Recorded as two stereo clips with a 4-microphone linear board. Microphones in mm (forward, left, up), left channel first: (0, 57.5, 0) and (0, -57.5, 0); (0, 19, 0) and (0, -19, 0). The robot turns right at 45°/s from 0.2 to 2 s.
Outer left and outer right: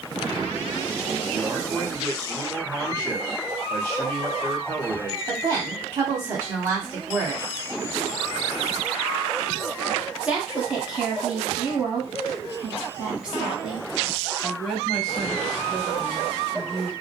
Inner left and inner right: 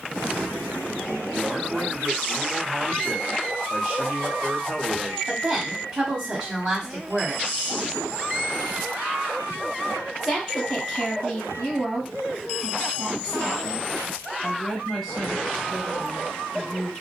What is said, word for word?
We are going to get some more Han ships by shooting up their artillery. But then, trouble's such an elastic word. Zeph will take care of me, you won't. That's sadly. I read my sentence.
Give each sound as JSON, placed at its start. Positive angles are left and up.
{"t": 1.3, "sound": "a man speaking", "azimuth_deg": -125, "distance_m": 1.3}
{"t": 5.3, "sound": "a woman speaking", "side_deg": -25, "distance_m": 1.1}
{"t": 10.2, "sound": "a woman speaking", "side_deg": -10, "distance_m": 1.1}
{"t": 14.4, "sound": "a woman speaking", "side_deg": 5, "distance_m": 0.9}